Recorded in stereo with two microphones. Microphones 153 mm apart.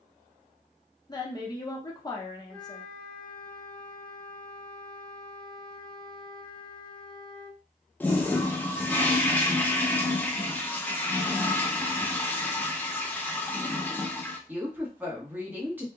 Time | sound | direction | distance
1.1 | a woman speaking | 25° left (ahead or behind) | 0.9 m
2.5 | a flute | 5° left (ahead or behind) | 0.7 m
8.0 | a toilet flushing | 10° left (ahead or behind) | 0.5 m
14.5 | a woman speaking | 10° right (ahead or behind) | 1.1 m